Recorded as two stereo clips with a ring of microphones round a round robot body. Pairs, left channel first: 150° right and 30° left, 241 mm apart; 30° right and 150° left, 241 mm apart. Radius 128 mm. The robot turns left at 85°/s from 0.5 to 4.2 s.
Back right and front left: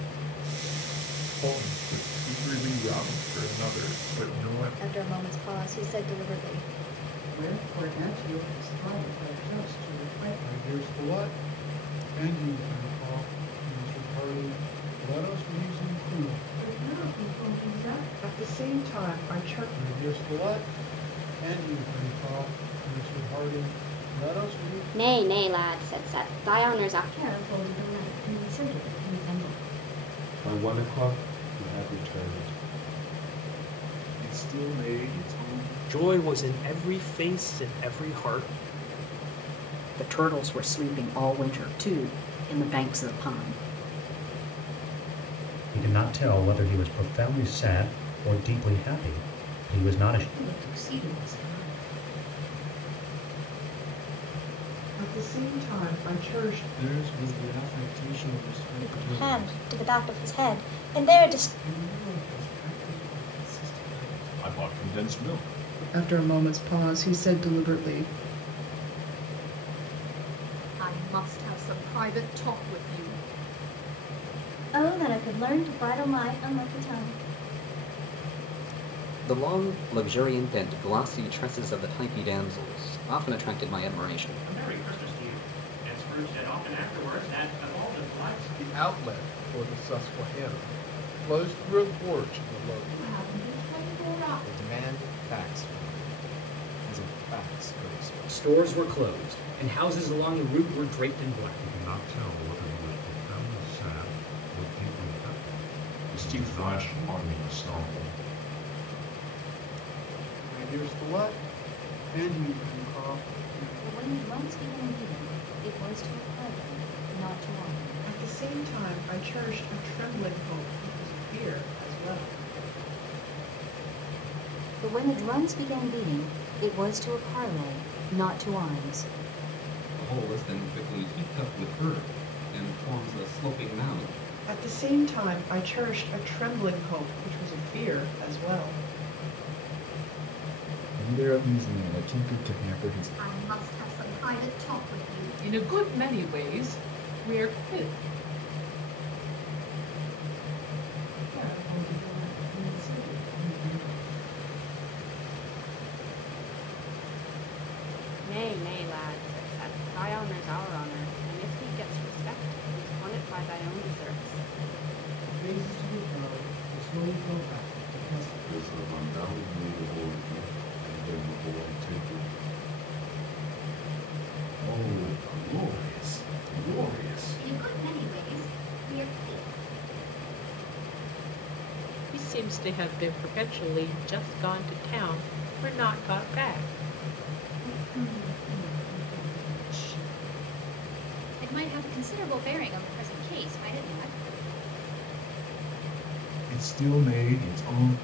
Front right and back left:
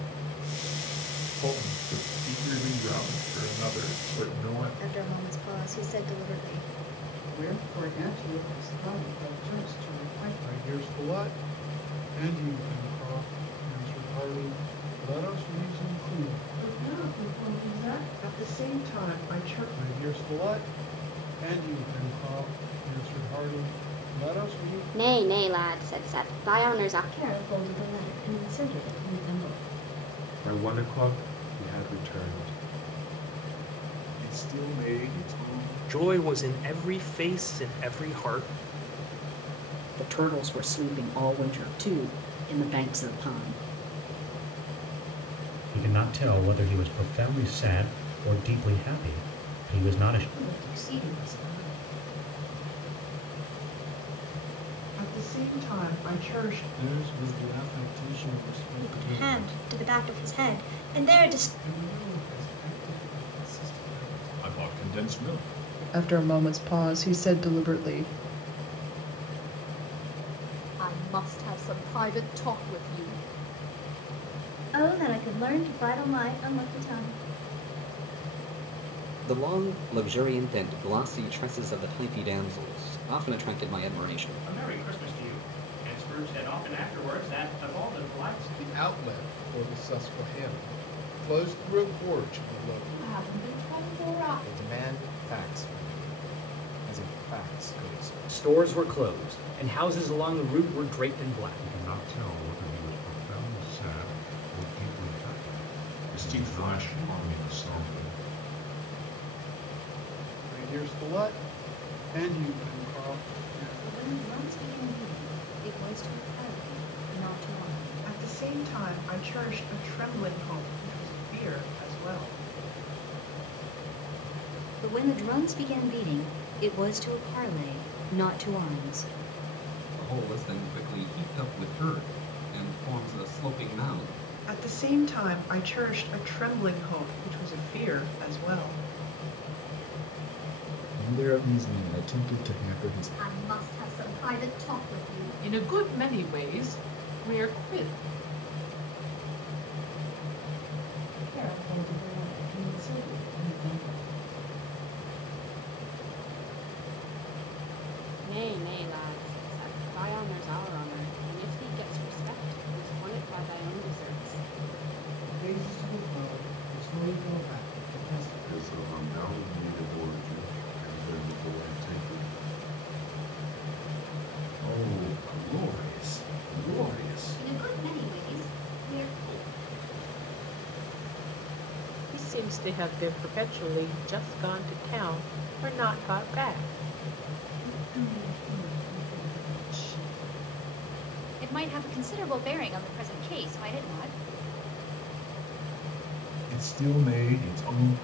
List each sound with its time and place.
1.4 s a man speaking: 85° right, 4.5 m; by 4.7 s 35° left, 4.5 m
4.8 s a woman speaking: 65° right, 1.6 m
7.3 s a woman speaking: 10° left, 6.5 m
10.4 s a man speaking: 120° right, 2.5 m
16.6 s a woman speaking: 30° left, 5.5 m
18.2 s a woman speaking: 60° right, 1.5 m
19.8 s a man speaking: 75° left, 1.7 m
24.9 s a woman speaking: 85° left, 1.1 m
27.1 s a woman speaking: 5° left, 3 m
30.4 s a man speaking: 30° right, 2.0 m
34.2 s a man speaking: 10° right, 2.5 m
35.9 s a man speaking: 115° right, 1.2 m
40.0 s a woman speaking: 135° left, 1.0 m
45.7 s a man speaking: 175° right, 2 m
50.4 s a woman speaking: 20° left, 2.5 m
55.0 s a woman speaking: 30° right, 3.5 m
56.8 s a man speaking: 150° right, 2.5 m
58.8 s a woman speaking: 150° left, 1.5 m
61.6 s a man speaking: 85° right, 4 m
64.4 s a man speaking: 80° right, 3 m
65.9 s a woman speaking: 60° left, 1.6 m
70.8 s a woman speaking: 40° left, 1.2 m
74.7 s a woman speaking: 85° right, 2 m
79.3 s a man speaking: 170° left, 1.1 m
84.5 s a man speaking: 10° left, 8.5 m
88.6 s a man speaking: 70° right, 1.7 m
92.9 s a woman speaking: 5° right, 7.5 m
94.5 s a man speaking: 105° right, 1.5 m
98.3 s a man speaking: 50° left, 2.0 m
101.6 s a man speaking: 35° left, 3.5 m
106.1 s a man speaking: 60° right, 4 m
110.5 s a man speaking: 120° right, 1.8 m
113.8 s a woman speaking: 80° right, 2.5 m
118.0 s a woman speaking: 25° right, 3.5 m
124.8 s a woman speaking: 35° right, 1.2 m
130.0 s a man speaking: 90° right, 3.5 m
134.5 s a woman speaking: 25° right, 2 m
141.0 s a man speaking: 50° right, 1.6 m
143.2 s a woman speaking: 20° left, 5.5 m
145.4 s a woman speaking: 10° right, 2 m
151.3 s a woman speaking: 25° left, 6.5 m
158.2 s a woman speaking: 135° left, 1.2 m
165.2 s a man speaking: 15° right, 3 m
168.4 s a man speaking: 35° right, 3 m
174.6 s a man speaking: 20° right, 5 m
177.4 s a woman speaking: 30° left, 5.5 m
182.1 s a woman speaking: 140° right, 1.0 m
187.6 s a woman speaking: 60° right, 3 m
191.4 s a woman speaking: 65° left, 1.3 m
196.5 s a man speaking: 110° right, 2.5 m